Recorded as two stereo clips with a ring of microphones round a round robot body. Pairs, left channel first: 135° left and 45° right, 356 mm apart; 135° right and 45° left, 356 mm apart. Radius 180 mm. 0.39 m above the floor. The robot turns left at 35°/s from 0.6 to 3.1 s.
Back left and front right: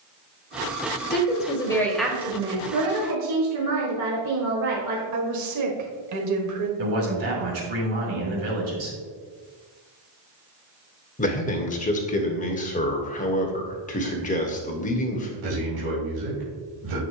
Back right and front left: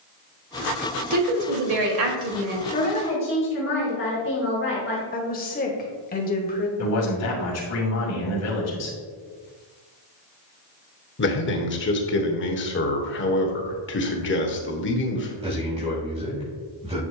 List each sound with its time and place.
1.1 s a woman speaking: 75° left, 1.8 m; by 2.6 s 25° left, 1.8 m
2.7 s a woman speaking: 70° right, 1.8 m; by 5.0 s 80° right, 1.8 m
5.1 s a woman speaking: 75° right, 1.6 m
6.8 s a man speaking: 95° right, 3 m
11.2 s a man speaking: 170° right, 1.2 m
15.4 s a man speaking: 25° right, 2 m